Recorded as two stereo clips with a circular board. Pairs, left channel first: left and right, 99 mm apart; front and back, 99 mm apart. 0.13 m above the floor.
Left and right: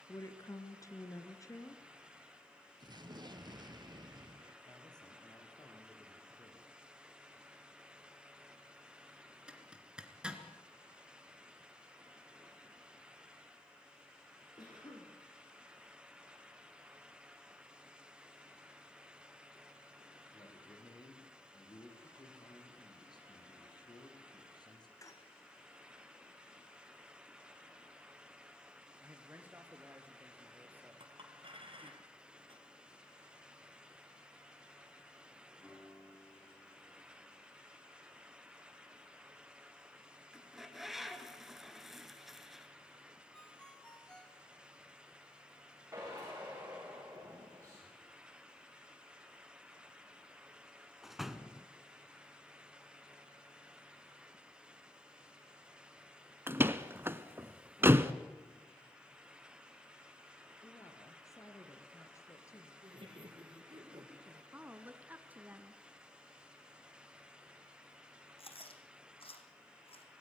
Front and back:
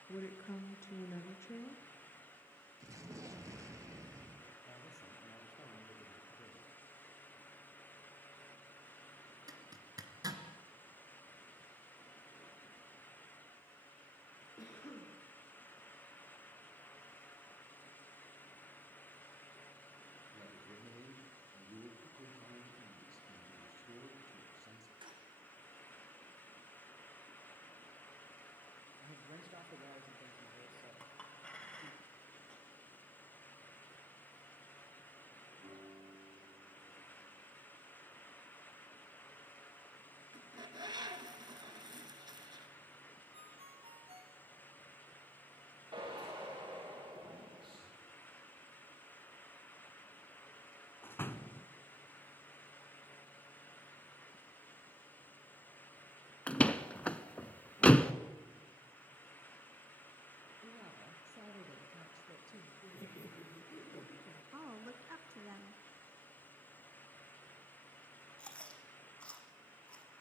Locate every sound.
0.1 s a woman speaking: 50° left, 1.7 m
2.8 s an explosion: 125° right, 0.6 m
4.7 s a man speaking: 50° left, 4.5 m
9.5 s a zipper: 165° right, 2 m
14.6 s a cough: 50° left, 5 m
20.3 s a man speaking: 130° left, 4.5 m
25.0 s a squeak: 145° left, 3 m
29.0 s a man speaking: 160° right, 2.5 m
31.0 s a clink: 80° right, 2 m
35.6 s a guitar: 170° left, 7.5 m
40.3 s a bird: 175° right, 1.5 m
43.3 s a ringtone: 170° left, 2.5 m
45.9 s a drill: 150° right, 9 m
51.0 s a door slam: 5° right, 1.1 m
56.5 s a door slam: 60° right, 0.8 m
60.6 s a woman speaking: 140° left, 2 m
62.8 s laughter: 60° right, 4 m
64.5 s a woman speaking: 145° right, 1.3 m
68.4 s chewing: 80° left, 2 m